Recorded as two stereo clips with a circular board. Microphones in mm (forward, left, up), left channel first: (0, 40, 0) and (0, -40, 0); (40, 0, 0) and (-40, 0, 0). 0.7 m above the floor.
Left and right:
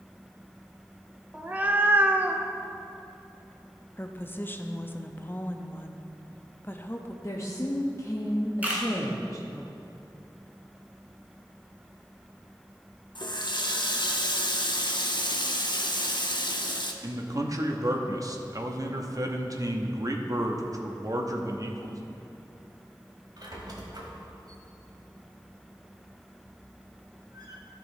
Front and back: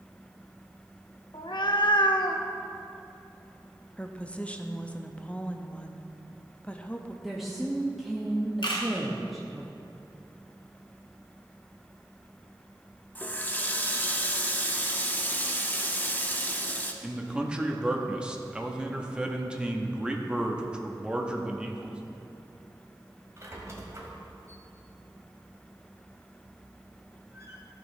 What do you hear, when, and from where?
1.3 s a cat meowing: 20° right, 0.6 m
4.0 s a woman speaking: 60° left, 0.5 m
7.2 s a woman speaking: 90° left, 0.7 m
8.6 s a camera shutter: 20° right, 1.9 m
13.2 s a running tap: 70° left, 0.6 m
17.0 s a man speaking: 105° right, 0.8 m
23.4 s a squeak: 125° right, 1.3 m